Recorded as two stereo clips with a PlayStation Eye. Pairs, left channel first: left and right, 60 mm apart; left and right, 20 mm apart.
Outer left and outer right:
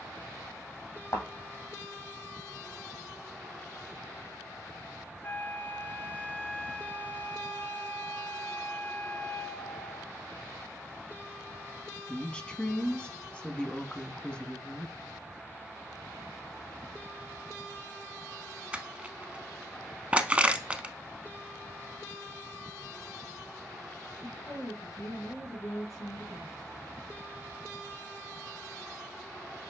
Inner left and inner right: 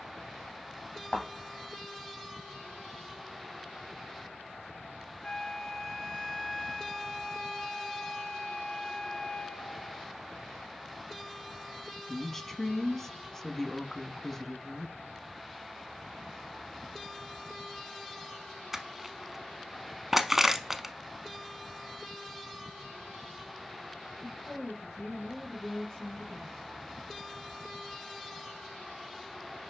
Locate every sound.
1.1 s a thud: 75° left (ahead or behind), 3 m
5.2 s a flute: 35° left (ahead or behind), 1.9 m
12.1 s a woman speaking: 15° left (ahead or behind), 1.1 m
18.7 s crushing: 20° right (ahead or behind), 0.6 m
24.2 s a woman speaking: 55° left (ahead or behind), 2.5 m